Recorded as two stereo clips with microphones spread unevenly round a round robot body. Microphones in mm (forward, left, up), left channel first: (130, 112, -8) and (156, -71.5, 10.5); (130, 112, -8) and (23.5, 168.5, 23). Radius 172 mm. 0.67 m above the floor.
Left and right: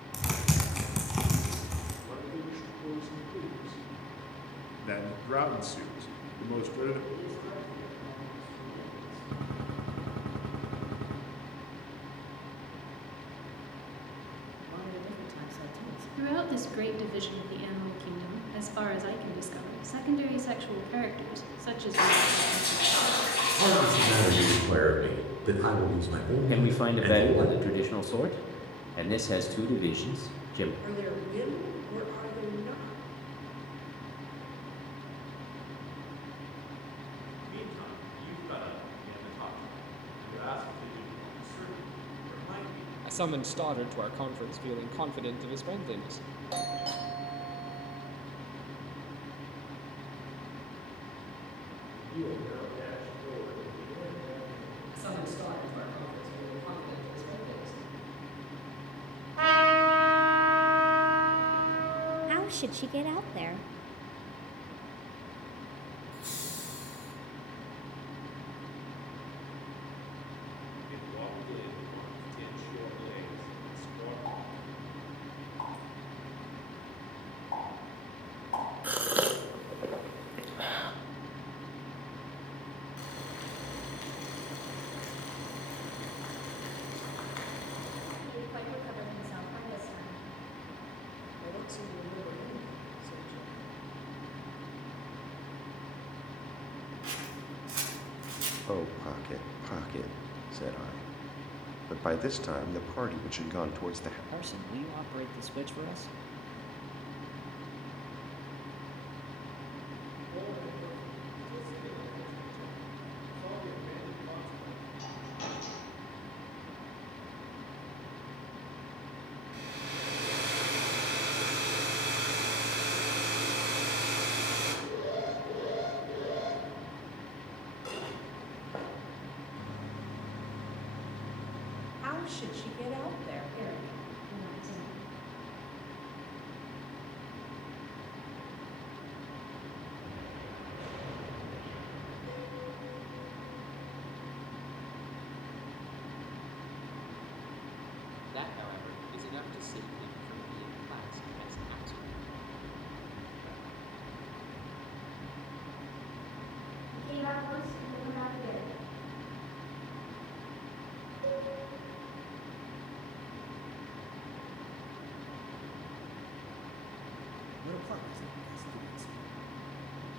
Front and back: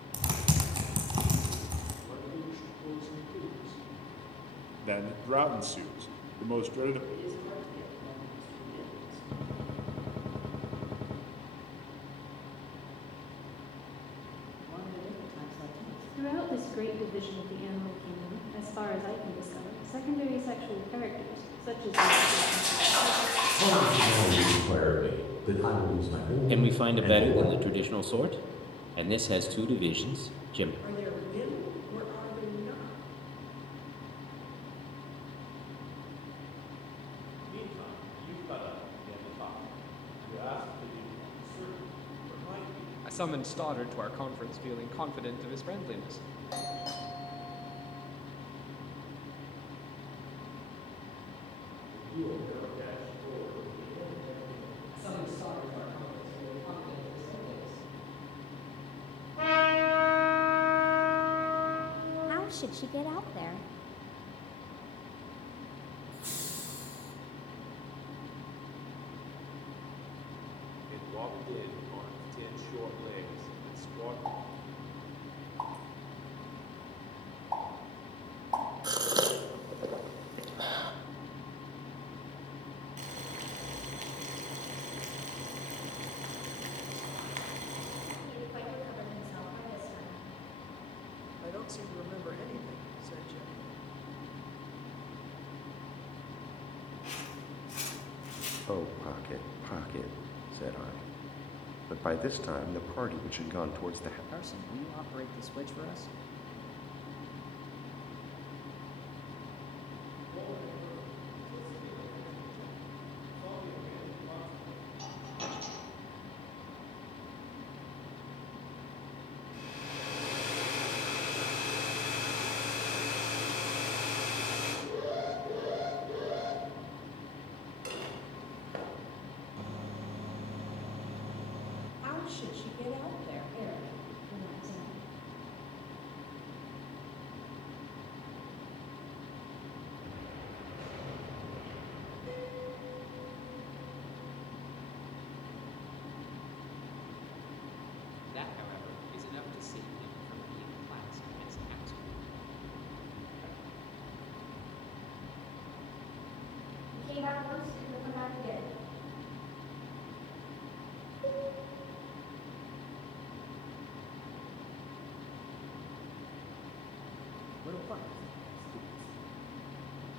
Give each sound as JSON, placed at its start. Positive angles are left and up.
{"t": 0.1, "sound": "typing on a keyboard", "azimuth_deg": -170, "distance_m": 0.7}
{"t": 2.0, "sound": "a man speaking", "azimuth_deg": 0, "distance_m": 2.5}
{"t": 4.8, "sound": "a man speaking", "azimuth_deg": 120, "distance_m": 1.0}
{"t": 7.1, "sound": "a woman speaking", "azimuth_deg": 140, "distance_m": 7.5}
{"t": 9.3, "sound": "a gunshot", "azimuth_deg": -125, "distance_m": 0.5}
{"t": 14.7, "sound": "a man speaking", "azimuth_deg": -100, "distance_m": 1.5}
{"t": 16.2, "sound": "a woman speaking", "azimuth_deg": -100, "distance_m": 1.2}
{"t": 21.9, "sound": "dripping", "azimuth_deg": 65, "distance_m": 4.5}
{"t": 23.6, "sound": "a man speaking", "azimuth_deg": -75, "distance_m": 2.5}
{"t": 26.5, "sound": "a man speaking", "azimuth_deg": 135, "distance_m": 0.9}
{"t": 30.8, "sound": "a woman speaking", "azimuth_deg": -35, "distance_m": 3.5}
{"t": 37.5, "sound": "a man speaking", "azimuth_deg": -130, "distance_m": 1.9}
{"t": 43.0, "sound": "a man speaking", "azimuth_deg": -60, "distance_m": 0.6}
{"t": 46.5, "sound": "a doorbell", "azimuth_deg": -30, "distance_m": 2.0}
{"t": 51.9, "sound": "a man speaking", "azimuth_deg": 180, "distance_m": 2.5}
{"t": 54.9, "sound": "a man speaking", "azimuth_deg": -90, "distance_m": 4.0}
{"t": 59.4, "sound": "a trumpet", "azimuth_deg": -90, "distance_m": 2.5}
{"t": 62.3, "sound": "a woman speaking", "azimuth_deg": -40, "distance_m": 0.7}
{"t": 66.1, "sound": "laughter", "azimuth_deg": 75, "distance_m": 8.5}
{"t": 70.9, "sound": "a man speaking", "azimuth_deg": 85, "distance_m": 2.5}
{"t": 74.2, "sound": "a pop", "azimuth_deg": 95, "distance_m": 3.5}
{"t": 78.8, "sound": "a gasp", "azimuth_deg": -165, "distance_m": 0.7}
{"t": 83.0, "sound": "boiling", "azimuth_deg": 135, "distance_m": 2.0}
{"t": 88.3, "sound": "a woman speaking", "azimuth_deg": -20, "distance_m": 4.0}
{"t": 91.4, "sound": "a woman speaking", "azimuth_deg": 55, "distance_m": 3.0}
{"t": 97.0, "sound": "scissors", "azimuth_deg": -85, "distance_m": 5.0}
{"t": 98.7, "sound": "a man speaking", "azimuth_deg": 20, "distance_m": 1.0}
{"t": 104.3, "sound": "a man speaking", "azimuth_deg": -35, "distance_m": 0.7}
{"t": 110.3, "sound": "a man speaking", "azimuth_deg": -45, "distance_m": 3.5}
{"t": 115.0, "sound": "a dropped coin", "azimuth_deg": 110, "distance_m": 8.5}
{"t": 119.5, "sound": "a hair dryer", "azimuth_deg": -50, "distance_m": 3.5}
{"t": 124.8, "sound": "an alarm", "azimuth_deg": 75, "distance_m": 8.5}
{"t": 127.8, "sound": "dishes clattering", "azimuth_deg": 180, "distance_m": 1.8}
{"t": 129.6, "sound": "a microwave", "azimuth_deg": 100, "distance_m": 0.6}
{"t": 132.0, "sound": "a woman speaking", "azimuth_deg": 10, "distance_m": 3.5}
{"t": 133.5, "sound": "a woman speaking", "azimuth_deg": -140, "distance_m": 3.0}
{"t": 140.0, "sound": "an explosion", "azimuth_deg": -155, "distance_m": 1.5}
{"t": 142.3, "sound": "a piano", "azimuth_deg": 80, "distance_m": 8.0}
{"t": 148.3, "sound": "a man speaking", "azimuth_deg": -15, "distance_m": 1.9}
{"t": 151.0, "sound": "running footsteps", "azimuth_deg": -110, "distance_m": 3.0}
{"t": 156.9, "sound": "a woman speaking", "azimuth_deg": 100, "distance_m": 5.5}
{"t": 161.2, "sound": "a cowbell", "azimuth_deg": -95, "distance_m": 2.5}
{"t": 167.6, "sound": "a man speaking", "azimuth_deg": -115, "distance_m": 0.8}